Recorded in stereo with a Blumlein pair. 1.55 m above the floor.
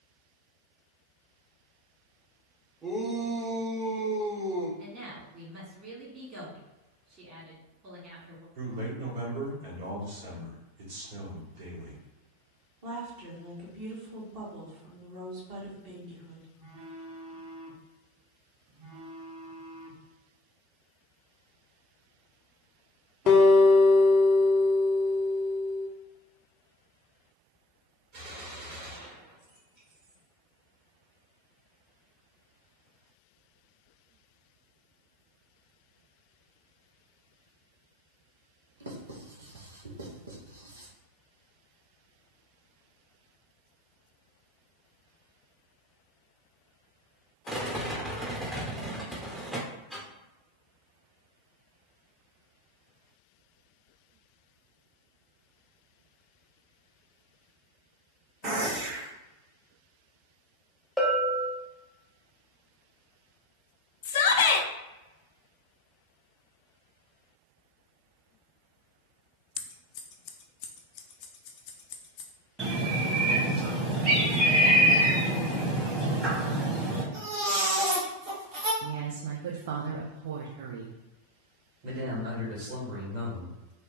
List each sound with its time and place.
2.8 s a shout: 10° right, 1.0 m; by 4.7 s 65° right, 1.1 m
4.8 s a woman speaking: 30° right, 1.8 m
8.6 s a man speaking: 55° right, 1.8 m
12.8 s a woman speaking: 50° right, 1.5 m
16.6 s a phone buzzing: 35° right, 1.1 m
23.3 s a guitar: 35° left, 0.7 m
28.1 s a gunshot: 45° right, 1.7 m
38.8 s writing: 70° right, 0.9 m
47.5 s a rattle: 5° right, 0.8 m
58.4 s a gunshot: 40° right, 1.3 m
61.0 s a bell: 5° left, 0.7 m
64.0 s a shout: 60° left, 0.6 m
69.6 s scissors: 40° left, 0.6 m
72.6 s a bird: 20° right, 1.3 m
77.1 s a baby crying: 45° right, 1.3 m
78.8 s a woman speaking: 55° right, 0.5 m
81.8 s a man speaking: 45° right, 1.7 m